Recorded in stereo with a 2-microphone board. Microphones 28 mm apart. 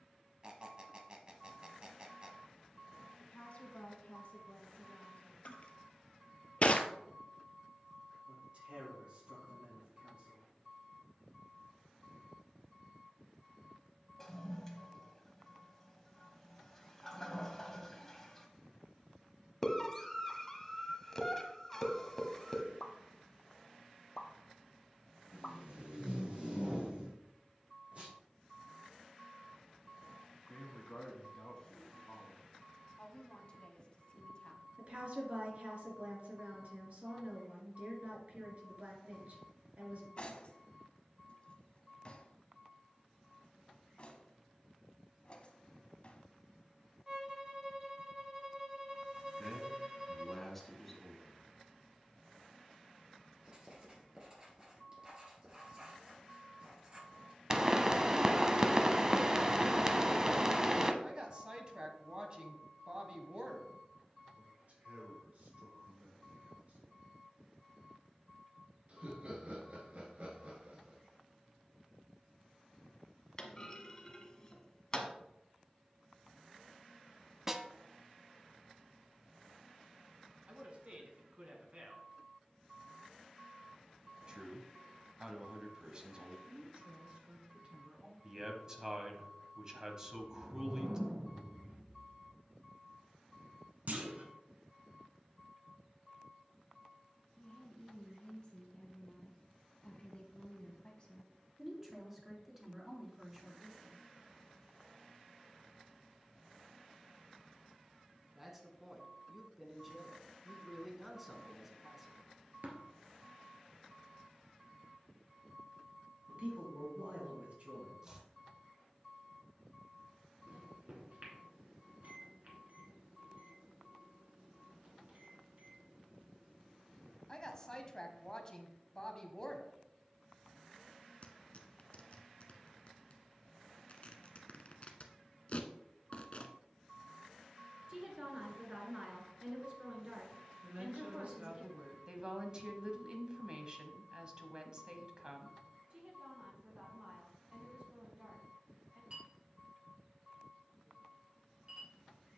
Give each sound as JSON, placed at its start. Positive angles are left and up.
{"t": 0.4, "sound": "a squeak", "side_deg": -30, "distance_m": 1.0}
{"t": 3.2, "sound": "a woman speaking", "side_deg": 50, "distance_m": 1.8}
{"t": 5.5, "sound": "crushing", "side_deg": 45, "distance_m": 0.8}
{"t": 8.3, "sound": "a man speaking", "side_deg": -45, "distance_m": 4.5}
{"t": 14.2, "sound": "a toilet flushing", "side_deg": 15, "distance_m": 1.2}
{"t": 19.6, "sound": "a scream", "side_deg": 15, "distance_m": 1.1}
{"t": 22.8, "sound": "a pop", "side_deg": 25, "distance_m": 0.5}
{"t": 25.3, "sound": "tape being pulled", "side_deg": -45, "distance_m": 3.0}
{"t": 30.5, "sound": "a man speaking", "side_deg": 30, "distance_m": 1.6}
{"t": 33.0, "sound": "a woman speaking", "side_deg": 40, "distance_m": 1.3}
{"t": 34.8, "sound": "a woman speaking", "side_deg": -50, "distance_m": 3.5}
{"t": 40.2, "sound": "cutlery clinking", "side_deg": 40, "distance_m": 0.9}
{"t": 47.1, "sound": "a violin", "side_deg": -20, "distance_m": 0.9}
{"t": 49.4, "sound": "a man speaking", "side_deg": 5, "distance_m": 2.5}
{"t": 53.4, "sound": "writing", "side_deg": -30, "distance_m": 2.5}
{"t": 57.5, "sound": "a pop", "side_deg": -20, "distance_m": 0.7}
{"t": 61.0, "sound": "a woman speaking", "side_deg": -30, "distance_m": 1.4}
{"t": 64.3, "sound": "a man speaking", "side_deg": -55, "distance_m": 4.0}
{"t": 68.9, "sound": "laughter", "side_deg": -45, "distance_m": 3.0}
{"t": 73.4, "sound": "a clunk", "side_deg": 25, "distance_m": 1.2}
{"t": 77.5, "sound": "a snare drum", "side_deg": -15, "distance_m": 0.6}
{"t": 80.5, "sound": "a man speaking", "side_deg": -50, "distance_m": 2.0}
{"t": 84.3, "sound": "a man speaking", "side_deg": -30, "distance_m": 1.1}
{"t": 86.5, "sound": "a woman speaking", "side_deg": -40, "distance_m": 2.0}
{"t": 88.2, "sound": "a man speaking", "side_deg": -20, "distance_m": 1.2}
{"t": 90.0, "sound": "a whoosh", "side_deg": -60, "distance_m": 1.1}
{"t": 93.9, "sound": "a clunk", "side_deg": -60, "distance_m": 1.6}
{"t": 97.4, "sound": "a woman speaking", "side_deg": 30, "distance_m": 1.2}
{"t": 101.6, "sound": "a woman speaking", "side_deg": -15, "distance_m": 3.0}
{"t": 108.3, "sound": "a man speaking", "side_deg": -5, "distance_m": 1.7}
{"t": 112.6, "sound": "tapping", "side_deg": -70, "distance_m": 2.0}
{"t": 116.3, "sound": "a man speaking", "side_deg": -50, "distance_m": 2.0}
{"t": 118.0, "sound": "chopping", "side_deg": -20, "distance_m": 1.6}
{"t": 120.5, "sound": "a microwave", "side_deg": -55, "distance_m": 2.5}
{"t": 127.3, "sound": "a woman speaking", "side_deg": 25, "distance_m": 1.1}
{"t": 131.2, "sound": "tearing paper", "side_deg": 45, "distance_m": 0.8}
{"t": 137.9, "sound": "a woman speaking", "side_deg": -30, "distance_m": 2.5}
{"t": 140.6, "sound": "a woman speaking", "side_deg": -55, "distance_m": 2.5}
{"t": 142.1, "sound": "a woman speaking", "side_deg": -25, "distance_m": 1.1}
{"t": 145.9, "sound": "a woman speaking", "side_deg": -40, "distance_m": 1.8}
{"t": 149.1, "sound": "a clink", "side_deg": -35, "distance_m": 4.5}